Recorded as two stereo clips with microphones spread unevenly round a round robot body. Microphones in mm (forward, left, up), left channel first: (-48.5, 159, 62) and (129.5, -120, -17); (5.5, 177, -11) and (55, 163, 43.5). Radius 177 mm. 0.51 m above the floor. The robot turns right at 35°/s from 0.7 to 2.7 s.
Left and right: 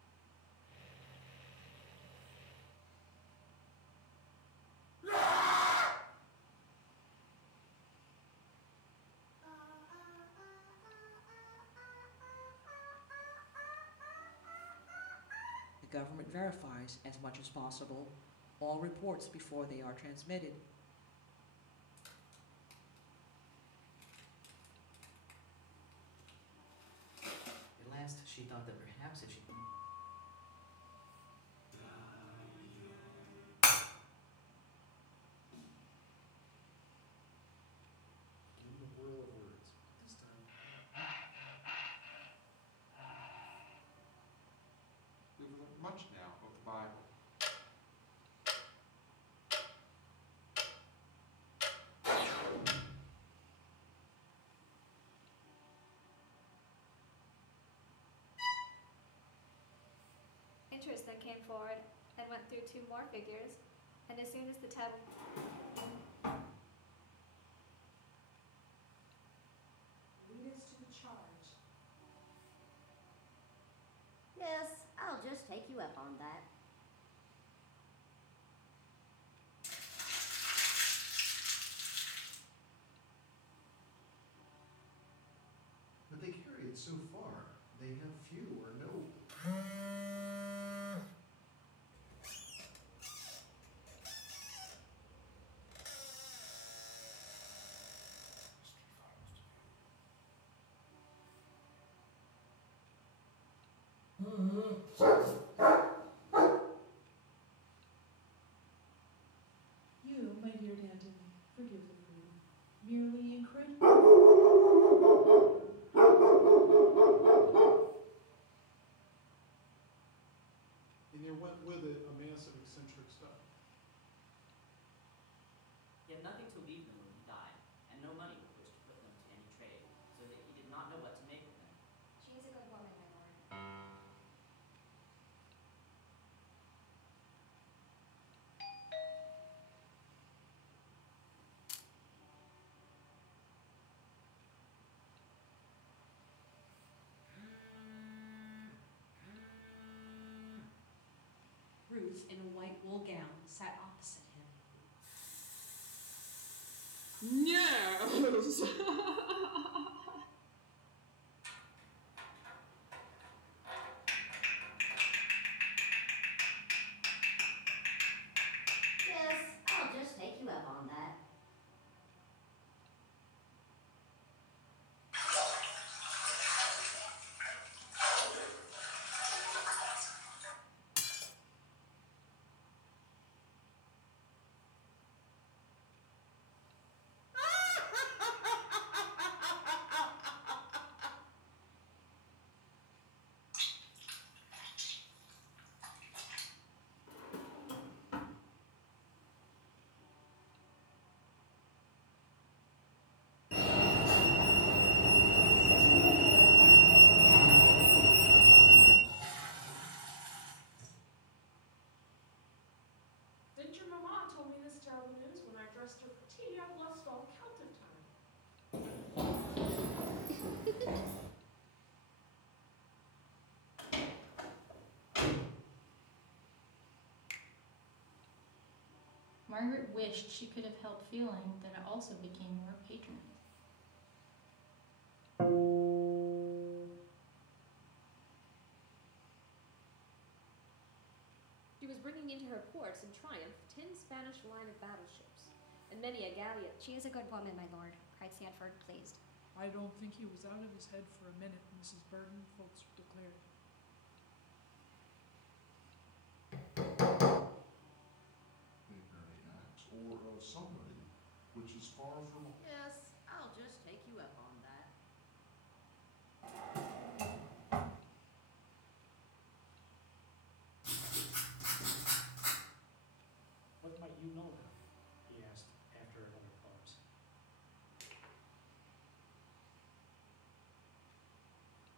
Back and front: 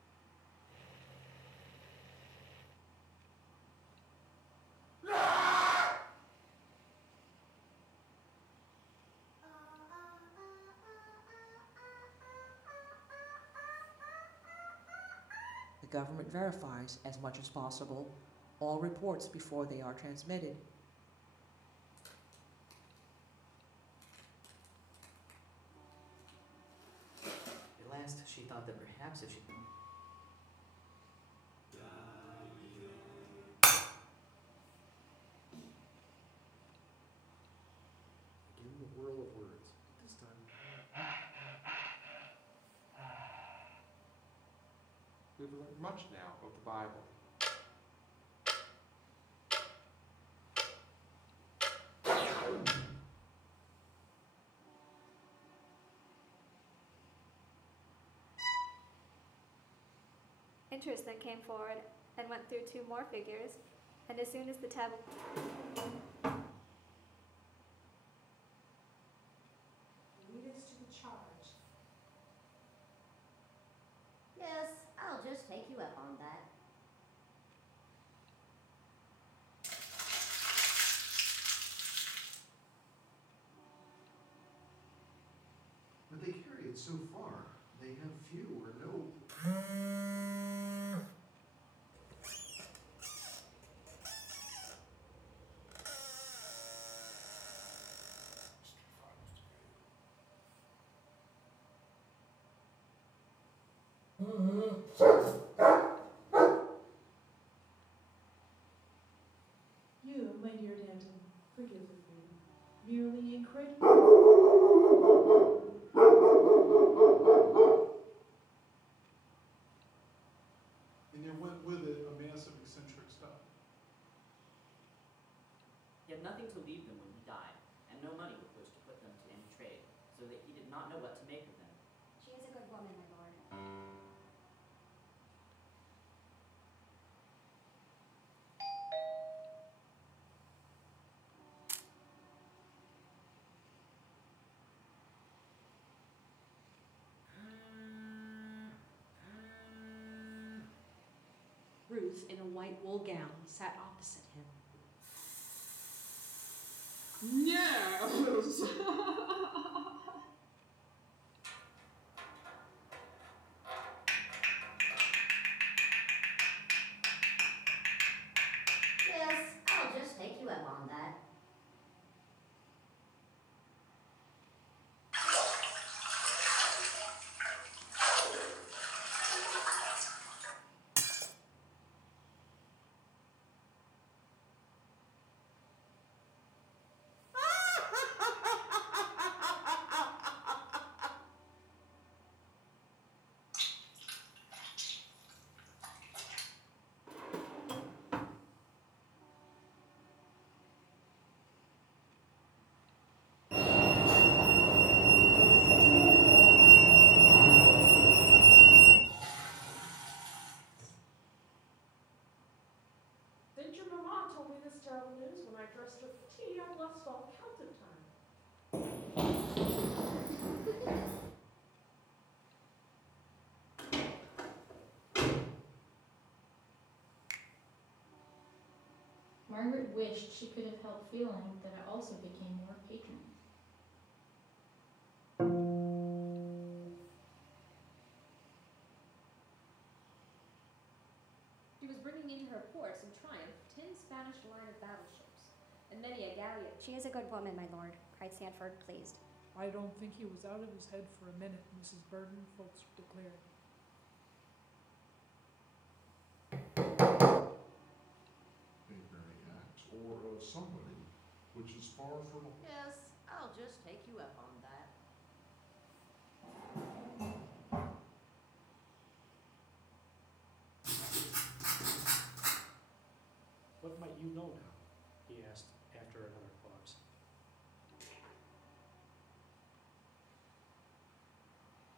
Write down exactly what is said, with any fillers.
The government verifies, as much as possible, all reports before they are transmitted. At last, she thought that perhaps if she... Again, the whirl of words. This time... We've learned much now of the Bible. Interest then came forward and went through two more figures, and as soon as the tab... Lead us to the charge. Yes, I'll just take you up on that. But they carry it so far, they have few or no... You, my dear Danton, forgive the food. Merely incredible. And there went with it a mass of eccentric stuff. He had nothing to leave them when he died, and no money with which to put them to any trade, so that he did not know what to make of them. She is a good woman, my lord. Ruth, in a white wool gown, sat opposite him. Yes! Yes, I'll just take you up on that. When I dressed her for tea, I lost all count of time. Margaret wished she could have helped feeling that it also became more patronizing. She was bringing into her ports in triumph ten Spanish line of battleships, and many a galleon. She is a good woman, my lord, cried Sandford, pleased. I don't think he was out of his head for a minute, Missus Burden, folks declared. Very acts, or uh, somebody, which is far from... Yes, I'll just take you up on that. What might you know now? He asked after another pause.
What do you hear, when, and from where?
5.0 s a scream: straight behind, 1.5 m
9.4 s singing: 35° left, 4.5 m
15.8 s a woman speaking: 55° left, 0.8 m
22.0 s a crack: 170° left, 1.7 m
27.8 s a man speaking: 60° left, 2 m
29.5 s a guitar: 35° left, 2 m
31.7 s singing: 165° left, 1.6 m
33.6 s breaking glass: 95° left, 1.7 m
35.5 s a snare drum: 85° left, 1.7 m
38.5 s a man speaking: 85° left, 1.7 m
40.5 s breathing: 115° left, 0.8 m
45.4 s a man speaking: 105° left, 1.7 m
47.4 s ticking: 140° left, 0.9 m
52.0 s a whoosh: 165° left, 2 m
58.4 s a violin: 145° left, 3.5 m
60.7 s a woman speaking: 75° left, 1.2 m
65.1 s a drawer: 85° left, 1.1 m
70.2 s a woman speaking: 55° left, 4.5 m
74.4 s a woman speaking: 135° right, 0.7 m
79.6 s crumpling: 115° left, 3 m
86.1 s a man speaking: 170° right, 2.5 m
89.3 s a phone buzzing: 35° left, 0.9 m
91.9 s a squeak: 55° left, 1.3 m
98.6 s whispering: 30° left, 4 m
104.2 s a dog barking: 20° left, 4 m
110.0 s a woman speaking: 15° left, 2 m
113.8 s a dog barking: 170° right, 1.2 m
121.1 s a man speaking: 35° left, 1.9 m
126.1 s a man speaking: 50° left, 4.5 m
132.2 s a woman speaking: 140° left, 2.5 m
133.5 s a piano: 150° right, 0.9 m
138.6 s a doorbell: 65° left, 1.3 m
141.7 s a camera shutter: 70° left, 0.5 m
147.2 s a phone buzzing: 10° left, 3 m
151.9 s a woman speaking: 100° left, 1.3 m
154.7 s a running tap: 115° left, 2.5 m
157.2 s laughter: 50° right, 0.8 m
161.4 s scissors: 15° left, 2.5 m
164.1 s a clap: 85° left, 3 m
169.0 s a woman speaking: 25° left, 5 m
175.1 s a splash: 80° left, 1.6 m
181.0 s dishes clattering: 70° left, 0.7 m
187.3 s laughter: 55° left, 1.9 m
193.5 s chewing: 20° left, 4 m
197.1 s a drawer: 70° left, 0.8 m
203.5 s a fire alarm: 175° right, 2 m
209.0 s a toilet flushing: 10° left, 1.8 m
213.6 s a woman speaking: 175° right, 2 m
218.7 s running footsteps: 80° left, 0.8 m; by 221.3 s 15° left, 1.9 m
220.3 s a giggle: 105° right, 0.5 m
223.8 s a door slam: 145° left, 3.5 m
227.3 s a finger snap: 40° left, 0.8 m
229.5 s a woman speaking: 115° right, 1.1 m
235.4 s a guitar: 20° left, 2 m
241.8 s a woman speaking: 60° right, 0.7 m
246.8 s a woman speaking: 110° left, 0.7 m
249.6 s a woman speaking: 140° left, 0.8 m
256.5 s hammering: 65° left, 0.7 m
258.9 s a man speaking: 130° left, 3 m
262.6 s a woman speaking: 175° right, 0.9 m
266.4 s a drawer: 85° right, 0.7 m
270.8 s writing: 45° left, 4 m
273.8 s a man speaking: 120° left, 1.9 m
278.0 s crushing: 145° right, 1.5 m